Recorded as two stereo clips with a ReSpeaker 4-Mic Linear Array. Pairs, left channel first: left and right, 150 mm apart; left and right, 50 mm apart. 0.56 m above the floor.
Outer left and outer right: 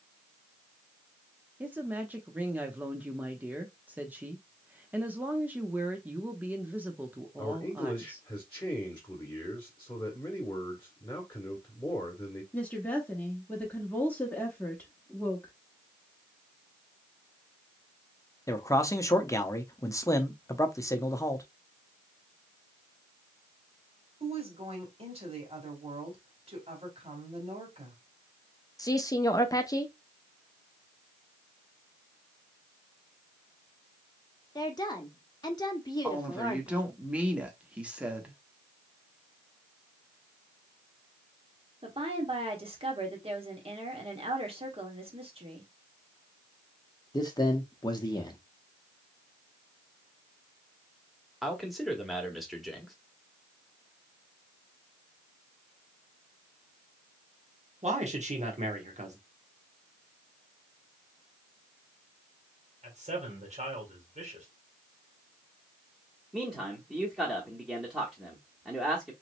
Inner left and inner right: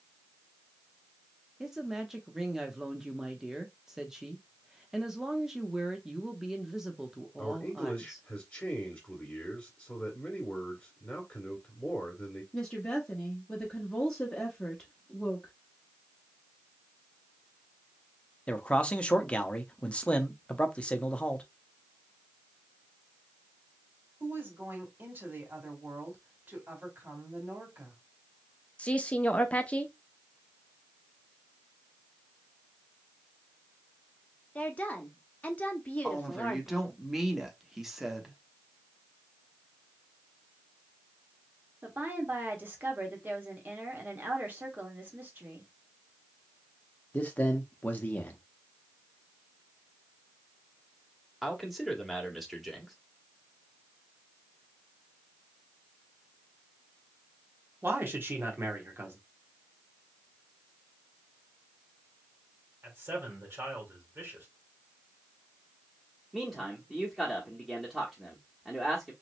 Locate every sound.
1.6 s a woman speaking: 10° right (ahead or behind), 0.6 m
7.4 s a man speaking: 20° left (ahead or behind), 1.6 m
12.5 s a woman speaking: 10° left (ahead or behind), 0.9 m
18.5 s a man speaking: 20° left (ahead or behind), 0.6 m
24.2 s a woman speaking: 40° right (ahead or behind), 1.8 m
28.8 s a man speaking: 25° left (ahead or behind), 0.6 m
34.5 s a woman speaking: 25° left (ahead or behind), 0.9 m
36.0 s a woman speaking: 10° right (ahead or behind), 0.9 m
41.8 s a woman speaking: 40° right (ahead or behind), 1.3 m
47.1 s a man speaking: 25° left (ahead or behind), 0.7 m
51.4 s a man speaking: centre (ahead or behind), 1.3 m
57.8 s a man speaking: 50° right (ahead or behind), 1.2 m
62.8 s a man speaking: 50° right (ahead or behind), 2.5 m
66.3 s a man speaking: 5° right (ahead or behind), 1.0 m